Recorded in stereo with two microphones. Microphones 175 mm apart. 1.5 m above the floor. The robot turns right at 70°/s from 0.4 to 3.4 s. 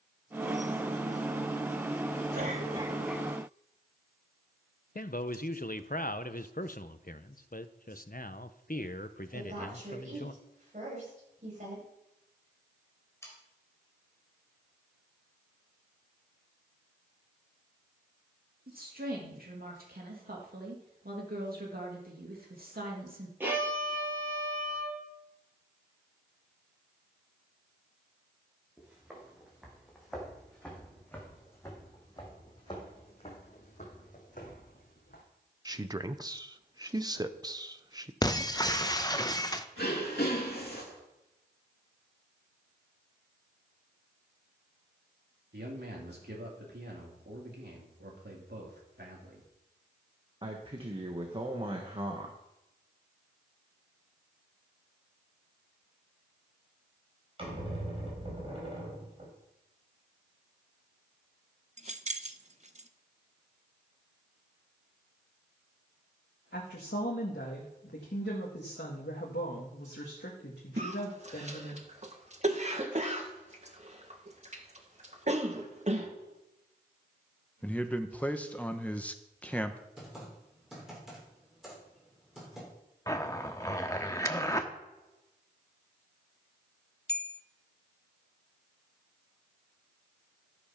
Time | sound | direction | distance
2.4 | a cough | 55° right | 2.5 m
5.0 | a man speaking | 55° left (ahead or behind) | 0.8 m
9.3 | a woman speaking | 45° right (ahead or behind) | 8.5 m
13.2 | sawing | 15° left (ahead or behind) | 3.5 m
18.7 | a woman speaking | 60° right (ahead or behind) | 2.5 m
23.4 | a violin | 10° right (ahead or behind) | 7.5 m
28.8 | footsteps | 10° right (ahead or behind) | 5.5 m
35.6 | a man speaking | 20° right (ahead or behind) | 0.8 m
38.2 | breaking glass | 20° left (ahead or behind) | 0.7 m
39.8 | throat clearing | 65° left (ahead or behind) | 3 m
45.5 | a man speaking | 70° right (ahead or behind) | 3 m
50.4 | a man speaking | 30° right (ahead or behind) | 1.5 m
57.4 | a squeak | 35° right (ahead or behind) | 5 m
61.8 | keys jangling | 40° right (ahead or behind) | 0.7 m
66.5 | a woman speaking | 80° left | 1.9 m
70.8 | a cough | 40° right (ahead or behind) | 2 m
77.6 | a man speaking | 10° left (ahead or behind) | 0.9 m
80.0 | typing on a keyboard | centre (ahead or behind) | 6.5 m
83.1 | a zipper | 20° left (ahead or behind) | 1.1 m
87.1 | a bell | 70° left (ahead or behind) | 0.8 m